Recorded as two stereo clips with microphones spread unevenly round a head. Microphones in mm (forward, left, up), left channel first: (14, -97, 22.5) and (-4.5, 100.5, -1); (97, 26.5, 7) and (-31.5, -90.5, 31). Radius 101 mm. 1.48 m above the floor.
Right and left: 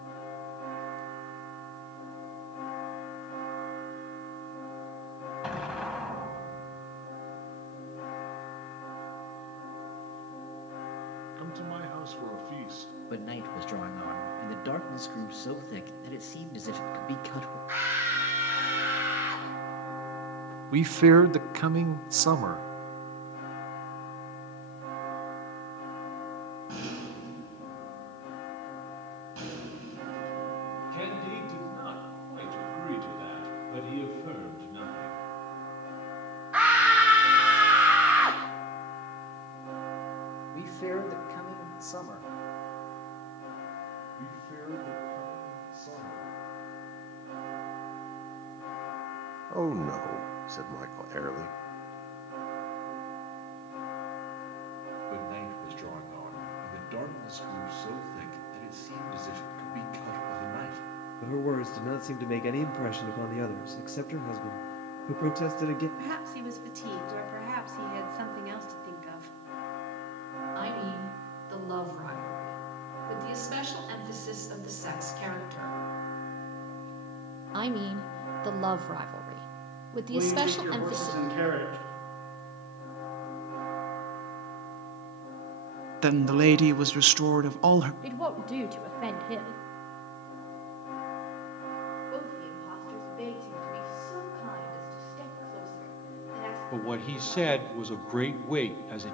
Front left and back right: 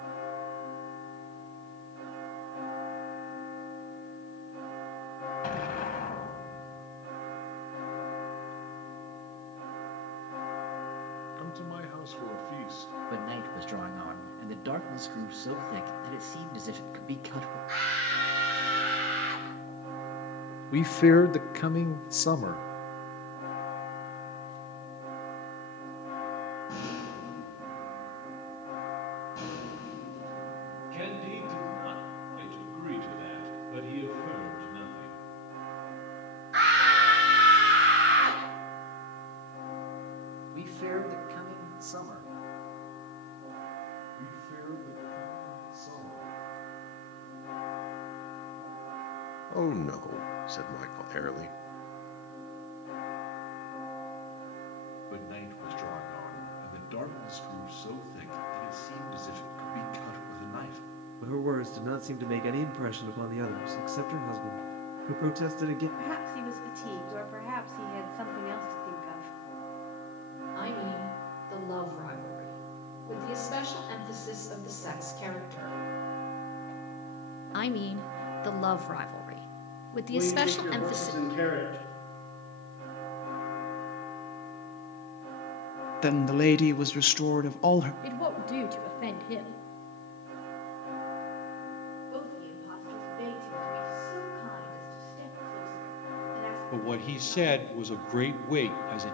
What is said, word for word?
Come to my house for a feast. But night was drawing on, and the darkness grew so thick that it seemed as if it could be cut. We feared the coming summer. Candide did not quite agree to that, but he affirmed nothing. We feared the coming summer. We feared the coming summer. Oh no, said Michael airily. But night was drawing on, and the darkness grew so thick that it seemed as if it could be cut with a knife. But her words did not seem to make any impression upon the others, except her husband, who protested again. Perhaps he was fatigued, or perhaps he had something else to think of. I mean, the love rivalry, with the especial emphasis of the sex character. I mean, the love rivalry. With the especial emphasis in carriage. Then the lady was restored of all her. It won't do to offend him. Both the impostors begged him to be so kind as to step closer. But what he said was of great weight as it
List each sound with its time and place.
5.4 s an explosion: 5° left, 2.5 m
11.4 s a man speaking: 70° left, 1.8 m
13.1 s a man speaking: 125° right, 1.8 m
17.7 s a scream: 175° left, 7 m
20.7 s a man speaking: 90° left, 0.7 m
26.7 s a rattle: 120° left, 6.5 m
30.9 s a man speaking: 165° left, 8.5 m
36.5 s a scream: straight behind, 2.5 m
40.5 s a man speaking: 160° right, 2.5 m
44.2 s a man speaking: straight behind, 8 m
49.5 s a man speaking: 15° left, 0.9 m
55.1 s a man speaking: 55° left, 4 m
61.2 s a man speaking: 135° right, 0.9 m
66.0 s a woman speaking: 140° left, 3 m
70.5 s a woman speaking: 120° left, 6.5 m
77.5 s a woman speaking: 30° left, 1.2 m
80.1 s a man speaking: 85° left, 4 m
86.0 s a woman speaking: 90° left, 0.7 m
88.0 s a woman speaking: 10° left, 2 m
92.1 s a woman speaking: straight behind, 6 m
96.7 s a man speaking: straight ahead, 1.5 m